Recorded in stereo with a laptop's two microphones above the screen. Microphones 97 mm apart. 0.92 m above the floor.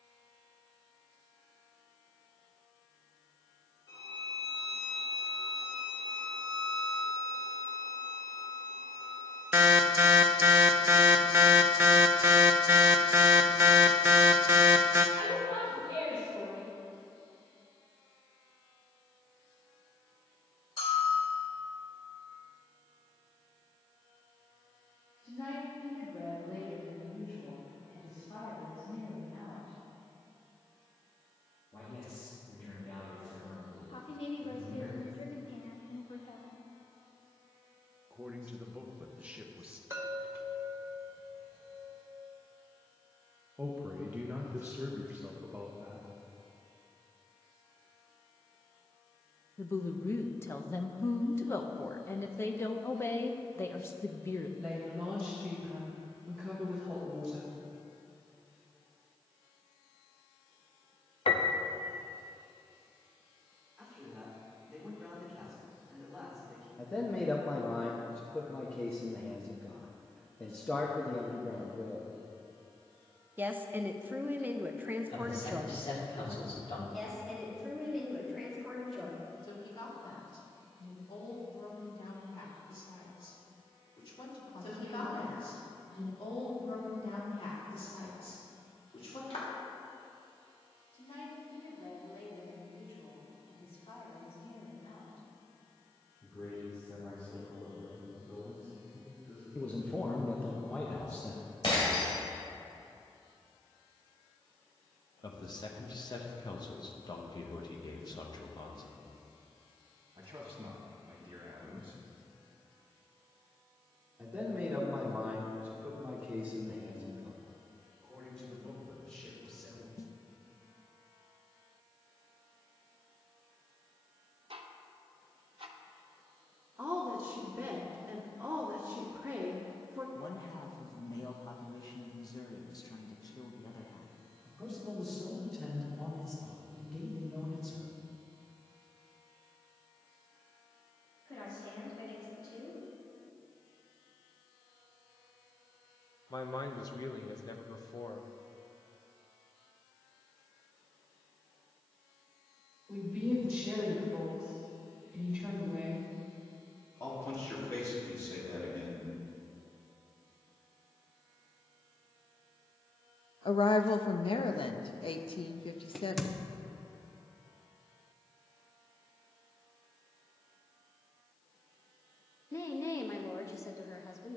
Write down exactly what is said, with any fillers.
Your story. Tonight we had read later than usual, and his fire was nearly out. Why, yes, returned Galliard frowningly. Poppy maybe Have you was come here? building a frigate pan in Port Helen. According to the booklet, the ship was... Oh, pray, do not disturb yourself about that. The Boolooroo tells them whom to vote for, and if they don't obey, they are severely... Lay in a large stewpan and cover with hot water. After that, they went round the castle, and at last they came... I then made up my mind to put my case in the hands of God, and start for the Underground Railroad. Yes, and it threw him into a transport of, of joy. Seven councils of Donkey. Yes, and it threw him into a transport of joy. So he got that, and an old broken-down hat besides, which went to cost... So he got that, and an old broken-down hat besides, which went... Tonight he had read later than usual, and his fire was nearly out. Great semicircle of government buildings. He was informed that the White House sent... Of the second seven counsels Don Quixote gave Sancho Panza. I trust not, my dear Aramis. I then made up my mind to put my case in the hands of God. According to the booklet, the ship was sailing... All that she begged, and all that she prayed for... One half of the male population of Missouri was trying to kill the other half. Percival was so intent upon his thought, he gave him no answer. Could I stand against the two? My mind was reeling as never before. We'd be in the chariot, folks, and he turned away. I'll punch your face if you say that again. Arrival from Maryland, eighteen fifty-seven. Nay, nay, my lord, she said to her husband.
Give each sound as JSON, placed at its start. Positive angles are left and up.
{"t": 3.9, "sound": "a violin", "side_deg": 45, "distance_m": 3.0}
{"t": 9.5, "sound": "an alarm", "side_deg": -20, "distance_m": 0.7}
{"t": 15.2, "sound": "a woman speaking", "side_deg": 55, "distance_m": 3.5}
{"t": 20.8, "sound": "a bell", "side_deg": 70, "distance_m": 1.8}
{"t": 25.2, "sound": "a woman speaking", "side_deg": 50, "distance_m": 2.0}
{"t": 31.7, "sound": "a man speaking", "side_deg": 30, "distance_m": 1.7}
{"t": 33.9, "sound": "a woman speaking", "side_deg": 70, "distance_m": 1.1}
{"t": 38.1, "sound": "a man speaking", "side_deg": -15, "distance_m": 0.7}
{"t": 39.9, "sound": "a chime", "side_deg": -25, "distance_m": 0.7}
{"t": 43.6, "sound": "a man speaking", "side_deg": -20, "distance_m": 0.6}
{"t": 49.6, "sound": "a woman speaking", "side_deg": 25, "distance_m": 0.5}
{"t": 54.6, "sound": "a woman speaking", "side_deg": -10, "distance_m": 1.2}
{"t": 61.3, "sound": "a piano", "side_deg": 70, "distance_m": 0.6}
{"t": 63.8, "sound": "a man speaking", "side_deg": -5, "distance_m": 3.5}
{"t": 66.8, "sound": "a man speaking", "side_deg": 15, "distance_m": 0.9}
{"t": 73.4, "sound": "a woman speaking", "side_deg": -20, "distance_m": 0.5}
{"t": 75.1, "sound": "a man speaking", "side_deg": 75, "distance_m": 2.5}
{"t": 76.9, "sound": "a woman speaking", "side_deg": 0, "distance_m": 2.0}
{"t": 79.4, "sound": "a woman speaking", "side_deg": 60, "distance_m": 2.5}
{"t": 84.6, "sound": "a woman speaking", "side_deg": 75, "distance_m": 1.9}
{"t": 89.3, "sound": "a clap", "side_deg": 75, "distance_m": 1.6}
{"t": 90.9, "sound": "a woman speaking", "side_deg": 75, "distance_m": 2.5}
{"t": 96.2, "sound": "a man speaking", "side_deg": 55, "distance_m": 3.0}
{"t": 99.5, "sound": "a man speaking", "side_deg": 15, "distance_m": 0.6}
{"t": 101.6, "sound": "breaking glass", "side_deg": 60, "distance_m": 2.5}
{"t": 105.2, "sound": "a man speaking", "side_deg": 45, "distance_m": 1.0}
{"t": 110.2, "sound": "a man speaking", "side_deg": -55, "distance_m": 1.5}
{"t": 114.2, "sound": "a man speaking", "side_deg": -20, "distance_m": 1.9}
{"t": 118.0, "sound": "a man speaking", "side_deg": 10, "distance_m": 2.5}
{"t": 120.0, "sound": "a snare drum", "side_deg": 35, "distance_m": 0.5}
{"t": 124.5, "sound": "ticking", "side_deg": -75, "distance_m": 0.5}
{"t": 126.8, "sound": "a woman speaking", "side_deg": -25, "distance_m": 1.6}
{"t": 130.2, "sound": "a man speaking", "side_deg": 40, "distance_m": 0.7}
{"t": 134.4, "sound": "a man speaking", "side_deg": 5, "distance_m": 1.9}
{"t": 141.2, "sound": "a woman speaking", "side_deg": 45, "distance_m": 2.5}
{"t": 146.3, "sound": "a man speaking", "side_deg": 40, "distance_m": 0.6}
{"t": 152.9, "sound": "a woman speaking", "side_deg": -5, "distance_m": 3.5}
{"t": 157.0, "sound": "a man speaking", "side_deg": 30, "distance_m": 2.0}
{"t": 163.4, "sound": "a woman speaking", "side_deg": 65, "distance_m": 0.5}
{"t": 165.9, "sound": "a crack", "side_deg": 0, "distance_m": 0.8}
{"t": 172.5, "sound": "a woman speaking", "side_deg": 30, "distance_m": 0.9}